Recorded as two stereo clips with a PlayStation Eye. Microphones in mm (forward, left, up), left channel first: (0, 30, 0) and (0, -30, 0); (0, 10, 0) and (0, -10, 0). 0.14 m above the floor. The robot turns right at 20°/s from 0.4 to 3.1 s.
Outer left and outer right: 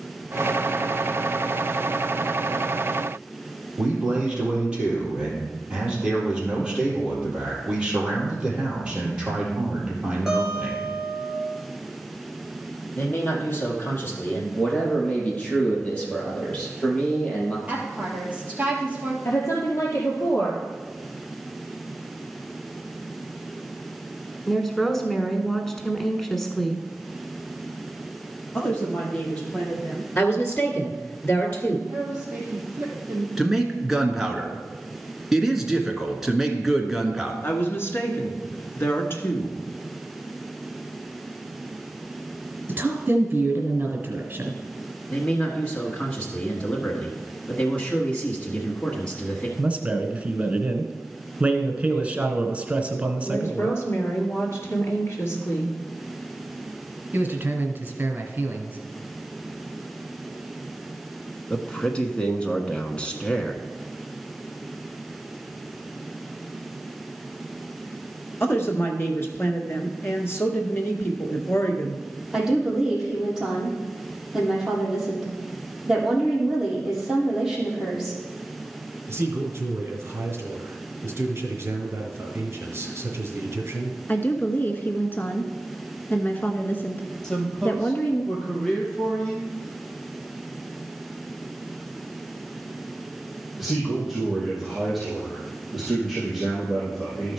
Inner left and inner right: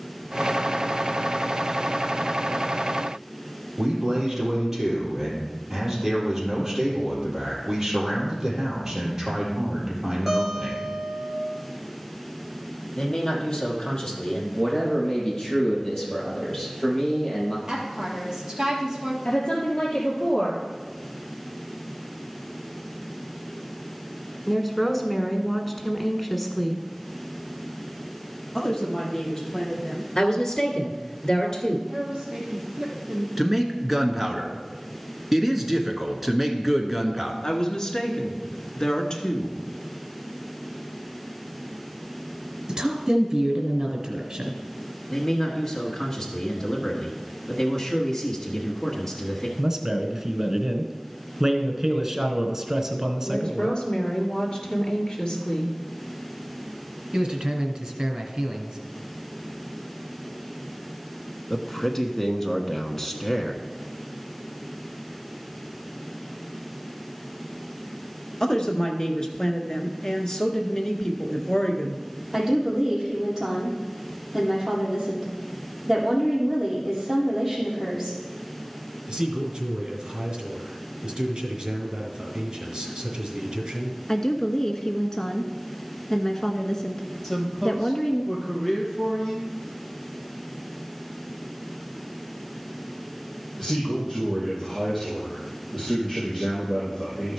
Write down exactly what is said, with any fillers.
We blazed away too, and as there was no stable at the back, we surrounded the house and tried hard to find an opening. They may not do so consciously, and whatever may be true of this for others, for me and my... F. Carter is subscribed and swore... I've had something like it before. Nurse Rosemary watched him anxiously. Others of my neighbors planted them. I was mistaken. There are two. To make gunpowder. It is difficult to make good gunpowder. I was mistaken. There are two. The talk then veered in another direction. They may not do so consciously and deliberately, but they will surely cease to give importance to the thing. Rosemary, if you let it in, laying the palest shadow of a stress upon the second word. Rosemary watched him anxiously. He was determined to spare my feelings. The pretty things are downstairs. Others of my neighbors planted them, and so did many people in Oregon. I do believe, he went on, and my father listened, that Wandering Willie is some relation of hers. I see gold jewelry of the highest order. The student should examine that of the ancients, such as the Egyptian. I do believe, he went on, and my father listened, some that Wandering... for career for you? I see gold jewelry of the highest order. The student should examine that of the ancients.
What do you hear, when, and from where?
3.8 s a man speaking: 15° right (ahead or behind), 4 m
10.3 s a guitar: 10° right (ahead or behind), 2.5 m
12.9 s a man speaking: 35° left (ahead or behind), 3.5 m
14.6 s a man speaking: 20° left (ahead or behind), 4 m
17.7 s a woman speaking: 25° right (ahead or behind), 3 m
19.2 s a woman speaking: 45° left (ahead or behind), 2 m
24.5 s a woman speaking: 5° left (ahead or behind), 1.2 m
28.5 s a woman speaking: 25° left (ahead or behind), 3.5 m
30.1 s a woman speaking: 35° left (ahead or behind), 1.5 m
31.9 s a woman speaking: 30° right (ahead or behind), 3.5 m
33.4 s a man speaking: 5° right (ahead or behind), 1.4 m
37.4 s a woman speaking: 40° left (ahead or behind), 1.6 m
42.7 s a woman speaking: 35° right (ahead or behind), 1.5 m
45.1 s a man speaking: 20° left (ahead or behind), 1.6 m
49.6 s a man speaking: 25° right (ahead or behind), 1.2 m
53.2 s a woman speaking: 45° left (ahead or behind), 2.5 m
57.1 s a man speaking: 35° right (ahead or behind), 1.5 m
61.5 s a man speaking: 20° left (ahead or behind), 1.0 m
68.4 s a woman speaking: 45° left (ahead or behind), 1.5 m
72.3 s a woman speaking: 10° right (ahead or behind), 4 m
79.1 s a man speaking: 45° right (ahead or behind), 2.5 m
84.1 s a woman speaking: 35° left (ahead or behind), 1.4 m
87.2 s a man speaking: 10° left (ahead or behind), 3.5 m
93.6 s a man speaking: centre (ahead or behind), 4 m